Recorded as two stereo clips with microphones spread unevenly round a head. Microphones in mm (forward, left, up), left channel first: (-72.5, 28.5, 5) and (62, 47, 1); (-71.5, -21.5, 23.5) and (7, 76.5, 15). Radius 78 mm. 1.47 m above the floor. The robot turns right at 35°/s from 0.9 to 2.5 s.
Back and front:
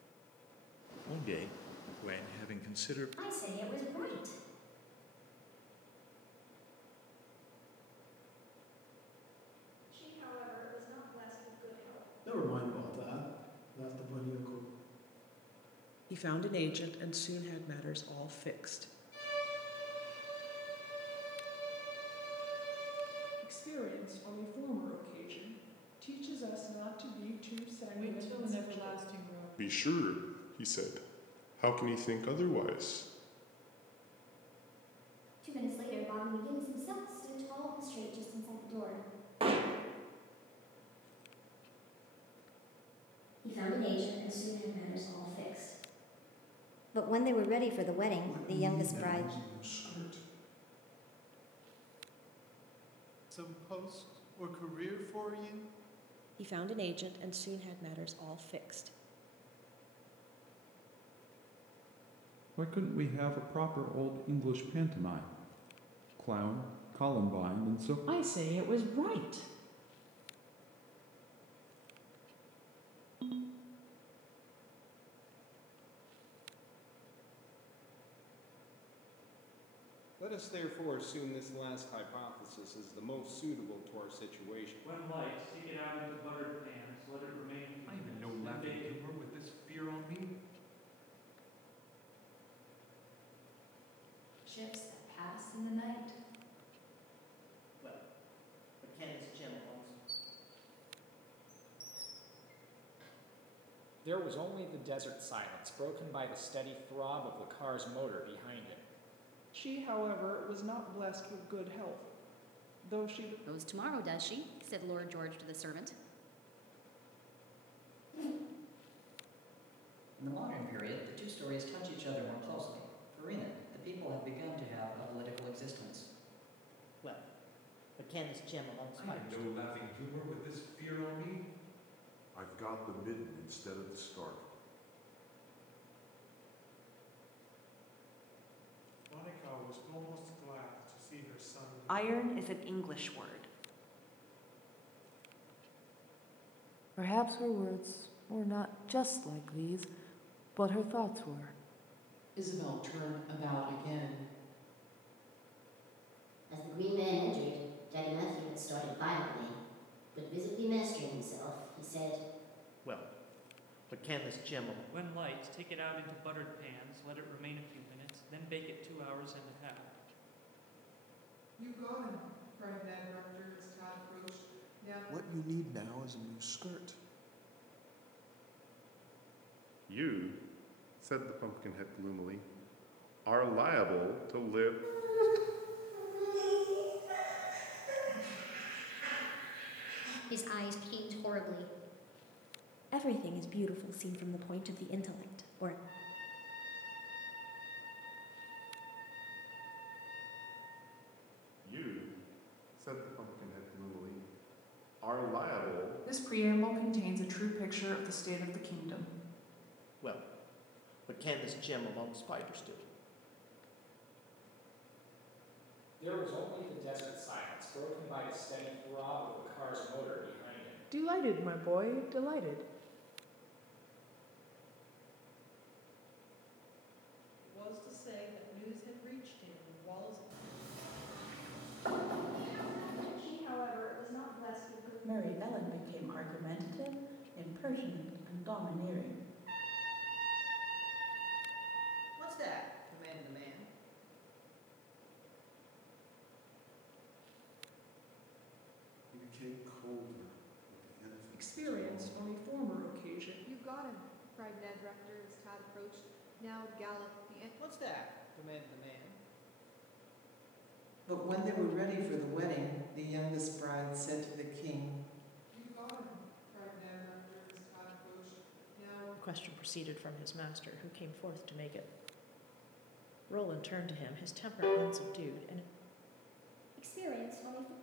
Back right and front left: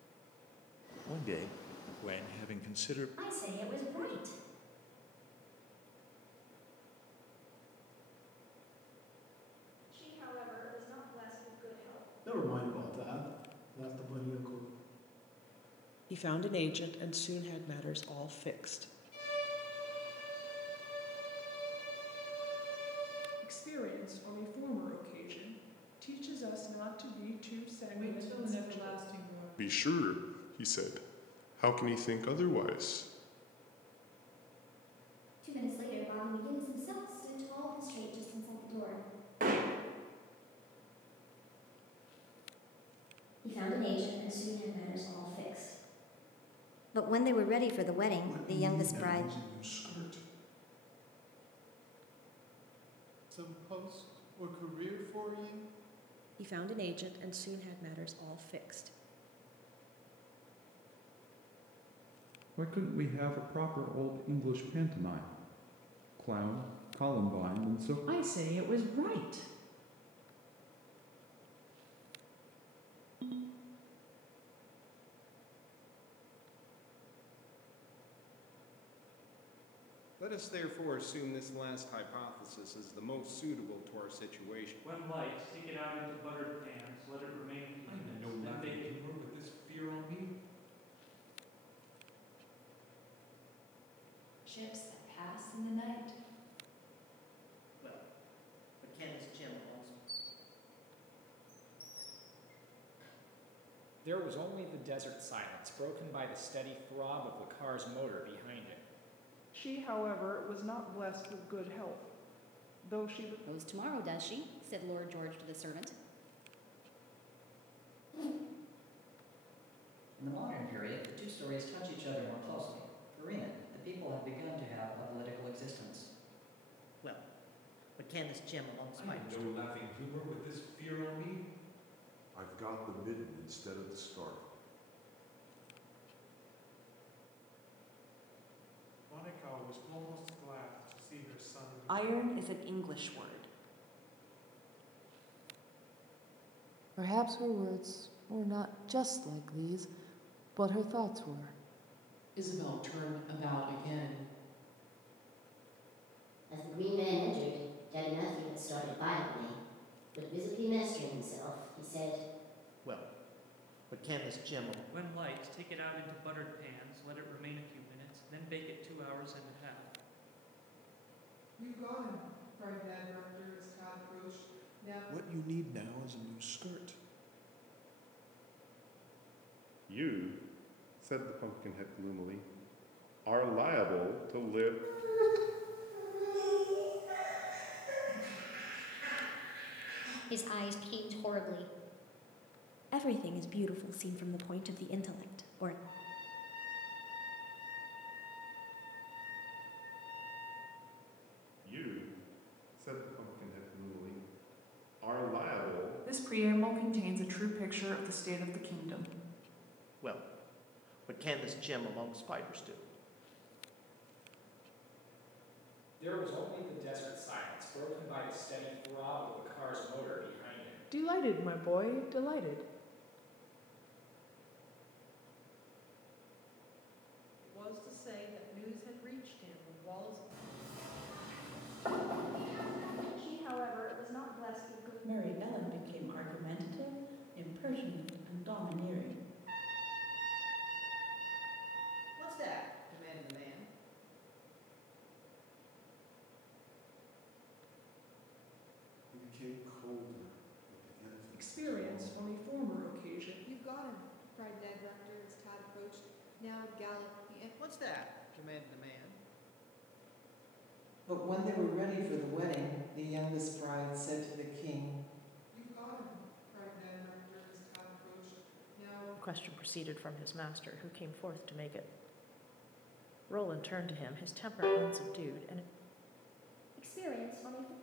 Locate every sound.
1.1 s a man speaking: 155° left, 0.5 m; by 3.1 s 155° right, 0.5 m
3.2 s a woman speaking: 120° left, 3.5 m
9.9 s a woman speaking: 40° right, 4.5 m
12.2 s a man speaking: 150° left, 4 m
16.1 s a woman speaking: 165° right, 0.7 m
19.1 s a violin: 175° right, 4 m
23.4 s a woman speaking: 115° right, 1.6 m
27.9 s a woman speaking: 40° left, 2 m
29.6 s a man speaking: 125° right, 0.6 m
35.4 s a woman speaking: 85° right, 3.5 m
39.4 s hammering: 50° left, 1.1 m
43.4 s a woman speaking: 175° left, 2.5 m
46.9 s a woman speaking: 125° right, 0.6 m
48.2 s a man speaking: 145° left, 4 m
53.3 s a man speaking: 100° left, 1.5 m
56.4 s a woman speaking: 50° left, 0.5 m
62.6 s a man speaking: 30° left, 0.6 m
68.1 s a woman speaking: 55° left, 0.6 m
73.2 s a ringtone: 30° left, 0.6 m
80.2 s a man speaking: 115° right, 0.8 m
84.8 s a man speaking: 145° left, 2.5 m
87.9 s a man speaking: 90° left, 2.5 m
94.5 s a woman speaking: 155° right, 3.5 m
97.8 s a man speaking: 95° right, 2 m
100.1 s a squeak: 70° right, 1.6 m
104.0 s a man speaking: 60° left, 0.7 m
109.5 s a woman speaking: 50° right, 0.8 m
113.5 s a woman speaking: 5° left, 0.6 m
118.1 s a whoosh: 175° right, 1.3 m
120.2 s a man speaking: 15° left, 2.5 m
127.0 s a man speaking: 110° right, 0.9 m
129.0 s a man speaking: 145° right, 4.5 m
132.3 s a man speaking: 110° left, 1.2 m
139.1 s a man speaking: 150° left, 3 m
141.9 s a woman speaking: 105° left, 1.0 m
147.0 s a woman speaking: 115° left, 0.6 m
152.4 s a woman speaking: 120° right, 2.5 m
156.5 s a woman speaking: 5° right, 4 m
162.8 s a man speaking: 110° left, 0.9 m
164.9 s a man speaking: 35° left, 1.0 m
171.6 s a woman speaking: 15° right, 3 m
175.1 s a man speaking: 70° left, 0.7 m
179.9 s a man speaking: 10° left, 0.7 m
184.8 s laughter: 15° left, 1.8 m
190.3 s a woman speaking: 170° right, 1.2 m
192.9 s a woman speaking: 135° right, 0.7 m
195.8 s a trumpet: 175° right, 3.5 m
201.7 s a man speaking: 70° left, 1.5 m
206.1 s a woman speaking: 125° left, 1.9 m
210.0 s a man speaking: 135° left, 1.2 m
216.0 s a man speaking: 110° right, 4 m
220.9 s a woman speaking: 60° right, 0.5 m
227.4 s a woman speaking: 155° left, 2.5 m
230.3 s knocking: 25° right, 5 m
233.2 s a woman speaking: 150° left, 1.5 m
235.0 s a woman speaking: 75° left, 2 m
239.5 s a trumpet: 15° left, 1.7 m
242.2 s a man speaking: 10° left, 1.4 m
249.1 s a man speaking: 5° right, 2 m
251.3 s a woman speaking: 20° left, 1.6 m
253.5 s a woman speaking: 75° right, 0.8 m
257.6 s a man speaking: 115° right, 0.9 m
261.1 s a woman speaking: 5° right, 2.0 m
265.5 s a woman speaking: 125° right, 3 m
269.2 s a woman speaking: 155° left, 0.7 m
274.6 s a piano: 175° right, 1.6 m
276.8 s a woman speaking: 45° right, 0.9 m